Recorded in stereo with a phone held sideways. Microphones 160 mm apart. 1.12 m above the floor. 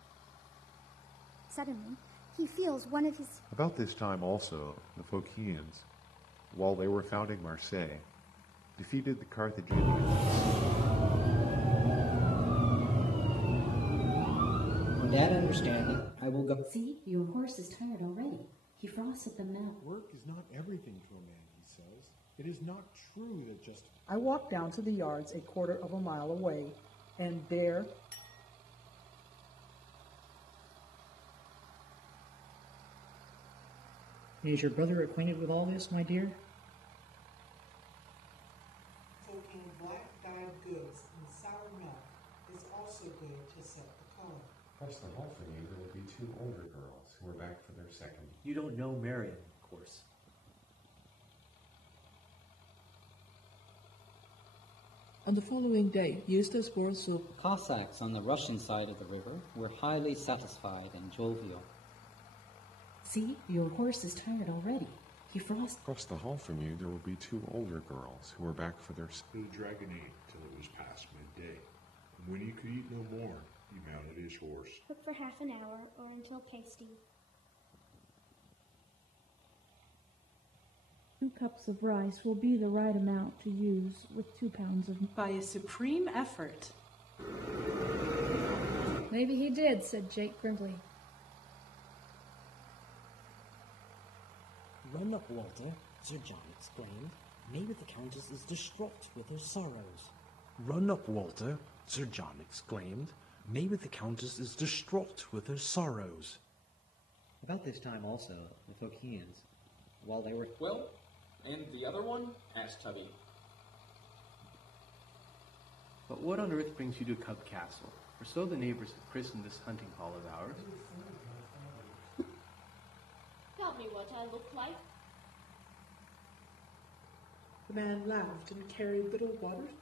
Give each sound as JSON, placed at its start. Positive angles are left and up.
{"t": 1.5, "sound": "a woman speaking", "side_deg": -20, "distance_m": 0.7}
{"t": 3.5, "sound": "a man speaking", "side_deg": 20, "distance_m": 1.0}
{"t": 9.7, "sound": "a siren", "side_deg": -40, "distance_m": 6.0}
{"t": 15.0, "sound": "a man speaking", "side_deg": 40, "distance_m": 1.5}
{"t": 16.6, "sound": "a woman speaking", "side_deg": -70, "distance_m": 2.5}
{"t": 19.8, "sound": "a man speaking", "side_deg": 55, "distance_m": 1.3}
{"t": 24.1, "sound": "a woman speaking", "side_deg": 20, "distance_m": 1.7}
{"t": 28.1, "sound": "a clink", "side_deg": -90, "distance_m": 5.5}
{"t": 34.4, "sound": "a man speaking", "side_deg": -75, "distance_m": 1.1}
{"t": 39.2, "sound": "a woman speaking", "side_deg": 50, "distance_m": 9.0}
{"t": 44.8, "sound": "a man speaking", "side_deg": 10, "distance_m": 7.0}
{"t": 48.4, "sound": "a man speaking", "side_deg": -5, "distance_m": 2.5}
{"t": 55.3, "sound": "a woman speaking", "side_deg": 70, "distance_m": 1.2}
{"t": 57.3, "sound": "a man speaking", "side_deg": 40, "distance_m": 1.3}
{"t": 63.0, "sound": "a woman speaking", "side_deg": 65, "distance_m": 2.0}
{"t": 65.8, "sound": "a man speaking", "side_deg": 0, "distance_m": 1.0}
{"t": 69.3, "sound": "a man speaking", "side_deg": -85, "distance_m": 2.5}
{"t": 74.9, "sound": "a woman speaking", "side_deg": -40, "distance_m": 2.0}
{"t": 81.2, "sound": "a woman speaking", "side_deg": -70, "distance_m": 0.8}
{"t": 85.2, "sound": "a woman speaking", "side_deg": 0, "distance_m": 2.0}
{"t": 87.2, "sound": "a bell", "side_deg": -20, "distance_m": 4.5}
{"t": 89.1, "sound": "a woman speaking", "side_deg": -70, "distance_m": 1.1}
{"t": 94.8, "sound": "a man speaking", "side_deg": 45, "distance_m": 1.2}
{"t": 100.6, "sound": "a man speaking", "side_deg": 5, "distance_m": 1.0}
{"t": 107.4, "sound": "a man speaking", "side_deg": 70, "distance_m": 1.3}
{"t": 110.6, "sound": "a man speaking", "side_deg": 30, "distance_m": 3.5}
{"t": 116.1, "sound": "a man speaking", "side_deg": -10, "distance_m": 1.8}
{"t": 120.5, "sound": "a man speaking", "side_deg": -55, "distance_m": 8.0}
{"t": 122.2, "sound": "a whoosh", "side_deg": 25, "distance_m": 1.1}
{"t": 123.6, "sound": "a woman speaking", "side_deg": -40, "distance_m": 3.0}
{"t": 127.7, "sound": "a woman speaking", "side_deg": 80, "distance_m": 3.5}